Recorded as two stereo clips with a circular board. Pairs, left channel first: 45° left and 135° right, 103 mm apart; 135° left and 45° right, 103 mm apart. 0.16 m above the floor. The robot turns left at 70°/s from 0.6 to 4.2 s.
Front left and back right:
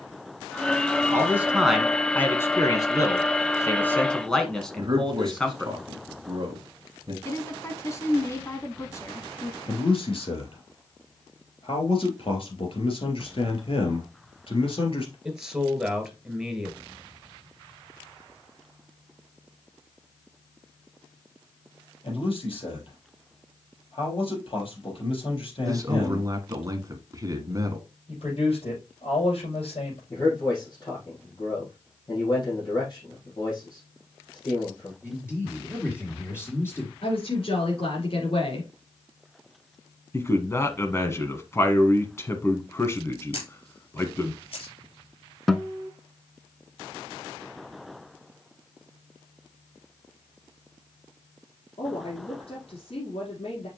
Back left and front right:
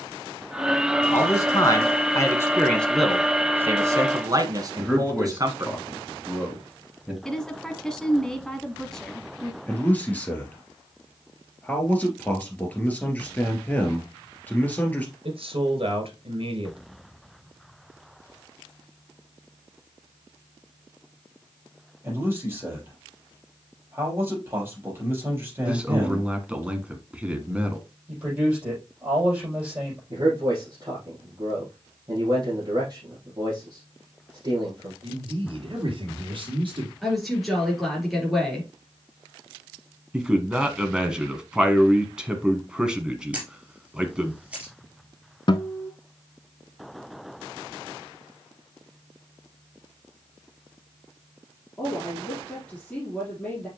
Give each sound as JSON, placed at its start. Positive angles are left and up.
{"t": 1.1, "sound": "a man speaking", "azimuth_deg": 180, "distance_m": 1.2}
{"t": 4.8, "sound": "a man speaking", "azimuth_deg": -140, "distance_m": 1.5}
{"t": 7.2, "sound": "a woman speaking", "azimuth_deg": 55, "distance_m": 1.1}
{"t": 9.7, "sound": "a man speaking", "azimuth_deg": 60, "distance_m": 3.0}
{"t": 15.2, "sound": "a man speaking", "azimuth_deg": -50, "distance_m": 2.0}
{"t": 22.0, "sound": "a man speaking", "azimuth_deg": 20, "distance_m": 5.5}
{"t": 25.6, "sound": "a man speaking", "azimuth_deg": -115, "distance_m": 1.4}
{"t": 28.1, "sound": "a man speaking", "azimuth_deg": 25, "distance_m": 6.0}
{"t": 30.1, "sound": "a man speaking", "azimuth_deg": 5, "distance_m": 4.5}
{"t": 35.0, "sound": "a man speaking", "azimuth_deg": -20, "distance_m": 3.0}
{"t": 37.0, "sound": "a woman speaking", "azimuth_deg": 45, "distance_m": 3.5}
{"t": 40.1, "sound": "a man speaking", "azimuth_deg": 25, "distance_m": 1.3}
{"t": 43.3, "sound": "a camera shutter", "azimuth_deg": 30, "distance_m": 3.5}
{"t": 45.5, "sound": "a guitar", "azimuth_deg": 130, "distance_m": 0.5}
{"t": 51.8, "sound": "a woman speaking", "azimuth_deg": 55, "distance_m": 4.0}